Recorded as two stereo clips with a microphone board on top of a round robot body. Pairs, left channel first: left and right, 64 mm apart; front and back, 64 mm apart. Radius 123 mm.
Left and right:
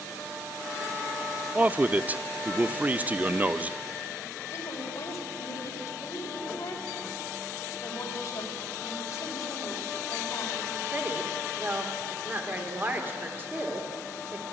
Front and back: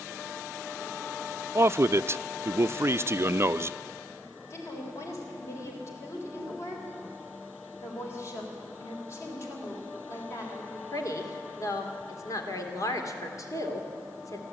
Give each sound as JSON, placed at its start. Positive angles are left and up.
{"t": 1.6, "sound": "a man speaking", "azimuth_deg": -145, "distance_m": 0.6}
{"t": 4.5, "sound": "a woman speaking", "azimuth_deg": 45, "distance_m": 4.0}
{"t": 10.9, "sound": "a woman speaking", "azimuth_deg": -30, "distance_m": 3.0}